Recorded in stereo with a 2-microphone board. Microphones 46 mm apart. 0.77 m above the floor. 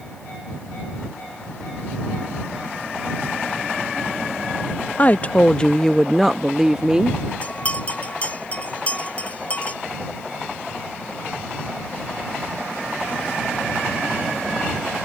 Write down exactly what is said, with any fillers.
I told you you would not believe me.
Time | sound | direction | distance
5.0 | a woman speaking | 35° left (ahead or behind) | ?
7.4 | a bell | 30° left (ahead or behind) | ?